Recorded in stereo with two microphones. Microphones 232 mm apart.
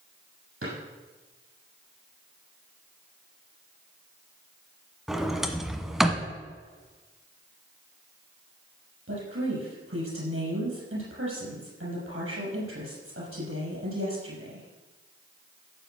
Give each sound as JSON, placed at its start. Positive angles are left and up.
{"t": 0.6, "sound": "a drawer", "side_deg": -70, "distance_m": 6.5}
{"t": 5.1, "sound": "a sliding door", "side_deg": 0, "distance_m": 1.3}
{"t": 9.1, "sound": "a woman speaking", "side_deg": -70, "distance_m": 6.0}